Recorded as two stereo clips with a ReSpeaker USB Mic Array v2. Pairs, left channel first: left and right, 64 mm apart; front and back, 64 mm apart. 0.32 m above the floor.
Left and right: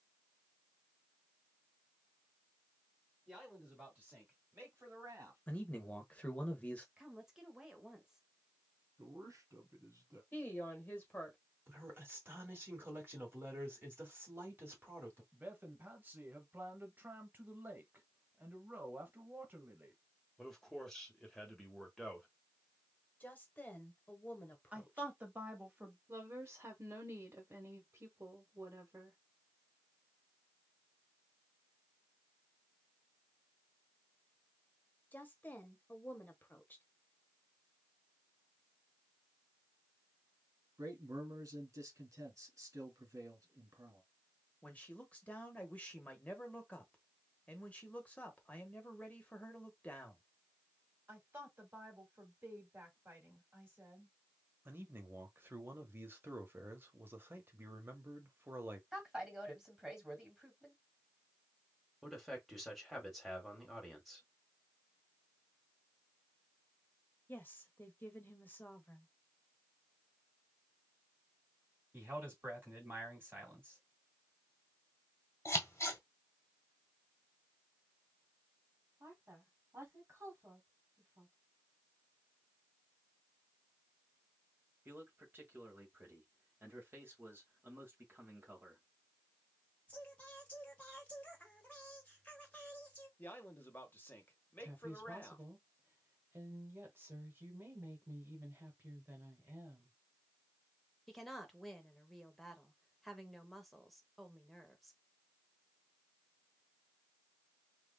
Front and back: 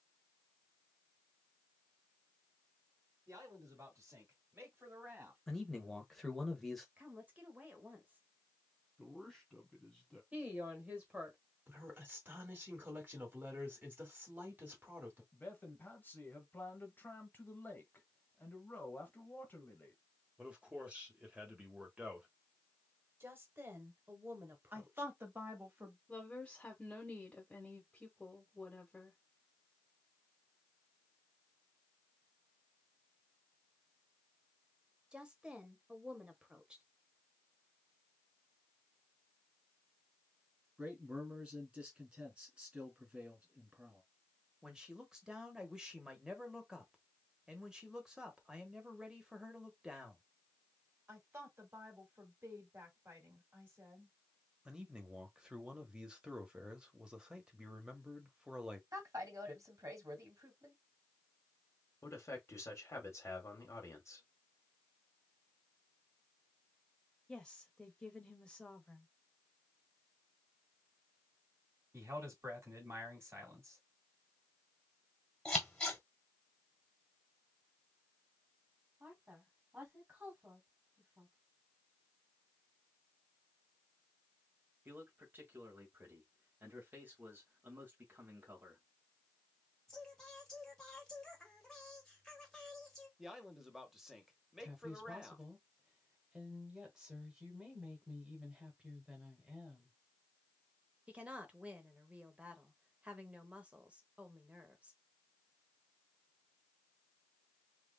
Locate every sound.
3.3 s a man speaking: 165° right, 2 m; by 5.4 s 120° right, 2.5 m
5.5 s a man speaking: 85° left, 0.9 m
7.0 s a woman speaking: 160° right, 1.0 m
9.0 s a man speaking: 90° right, 1.4 m
10.3 s a woman speaking: 130° left, 1.5 m
11.7 s a woman speaking: 130° right, 2 m
15.3 s a man speaking: 45° right, 1.3 m
20.4 s a man speaking: 160° left, 1.4 m
23.2 s a woman speaking: 145° left, 1.2 m
24.7 s a woman speaking: 145° right, 1.5 m
26.1 s a woman speaking: 65° right, 1.0 m
35.1 s a woman speaking: 120° left, 0.9 m
40.8 s a man speaking: 110° right, 2.0 m
44.6 s a man speaking: 115° left, 1.2 m
51.1 s a woman speaking: 135° right, 2 m
54.6 s a man speaking: 110° right, 1.0 m
58.9 s a woman speaking: 165° right, 2.5 m
62.0 s a man speaking: straight ahead, 1.2 m
67.3 s a woman speaking: 65° left, 1.1 m
71.9 s a man speaking: 140° right, 2 m
75.5 s scissors: 75° left, 1.8 m
79.0 s a woman speaking: 120° right, 2.5 m
84.8 s a man speaking: 130° right, 1.7 m
89.9 s singing: 65° left, 1.6 m
93.2 s a man speaking: 100° left, 1.1 m
94.6 s a woman speaking: 105° right, 1.7 m
101.1 s a woman speaking: 175° left, 0.9 m